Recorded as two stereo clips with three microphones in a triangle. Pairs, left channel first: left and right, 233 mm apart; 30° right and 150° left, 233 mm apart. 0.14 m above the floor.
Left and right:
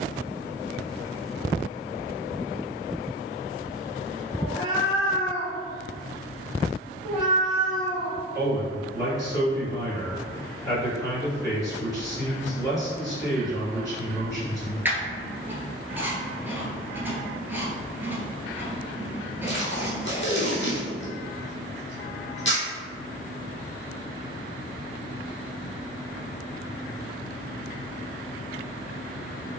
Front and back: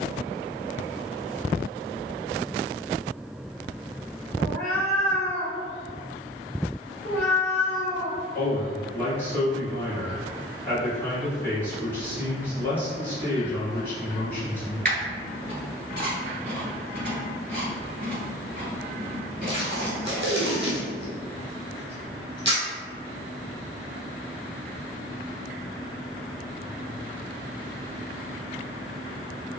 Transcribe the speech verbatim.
Owen, like Sophie Minor, had the kind of face which seems less the stage on which emotions move.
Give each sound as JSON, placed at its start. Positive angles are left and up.
{"t": 4.4, "sound": "a cat meowing", "azimuth_deg": 15, "distance_m": 1.3}
{"t": 8.3, "sound": "a man speaking", "azimuth_deg": 40, "distance_m": 1.6}
{"t": 14.8, "sound": "a squeak", "azimuth_deg": -170, "distance_m": 0.8}
{"t": 19.5, "sound": "tape being pulled", "azimuth_deg": 120, "distance_m": 0.9}